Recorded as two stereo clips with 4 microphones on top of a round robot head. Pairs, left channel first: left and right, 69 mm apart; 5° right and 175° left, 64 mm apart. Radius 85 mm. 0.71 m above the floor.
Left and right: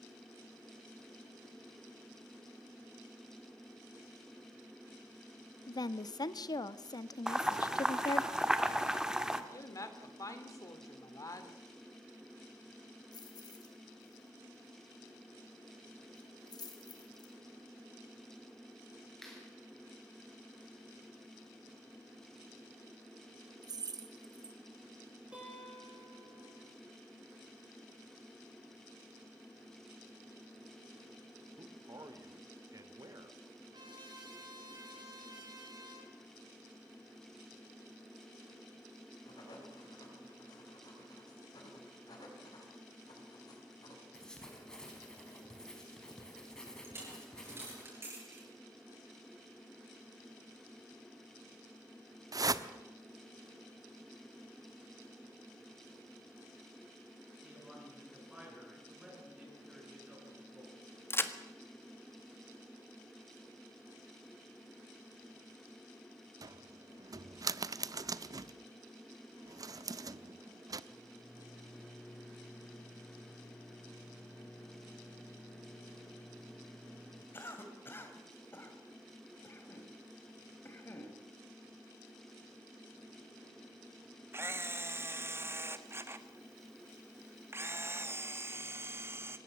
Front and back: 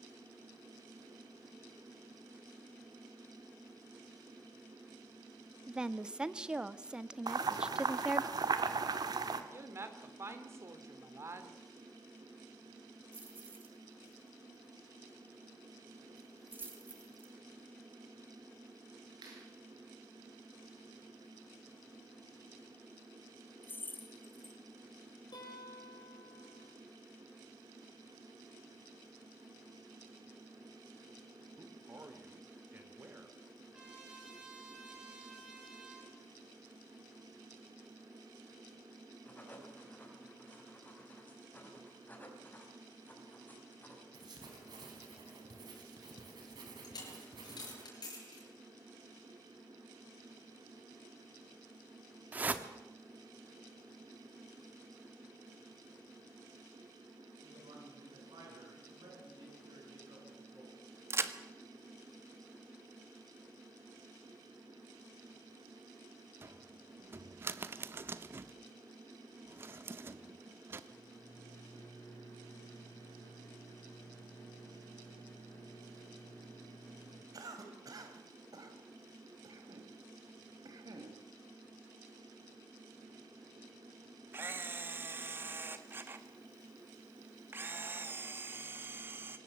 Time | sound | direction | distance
5.7 | a woman speaking | 100° left | 0.9 m
7.3 | boiling | 170° right | 1.6 m
9.5 | a woman speaking | 130° left | 3 m
13.1 | keys jangling | 115° left | 3 m
19.2 | a clap | 175° left | 8 m
23.6 | keys jangling | 65° right | 1.4 m
25.3 | a guitar | 10° right | 7.5 m
31.6 | a man speaking | 125° right | 2.5 m
33.7 | a trumpet | 105° right | 6.5 m
39.2 | writing | 55° left | 5.5 m
44.1 | writing | 170° left | 5 m
46.8 | a dropped coin | 25° right | 6.5 m
52.3 | a whoosh | 120° right | 1.1 m
57.4 | a man speaking | 170° right | 10 m
61.1 | a crack | 140° left | 1.7 m
66.4 | a cupboard door | 125° right | 0.6 m
70.9 | a microwave | 15° left | 9 m
77.3 | a cough | 150° left | 4 m
84.3 | a camera shutter | 135° right | 1.5 m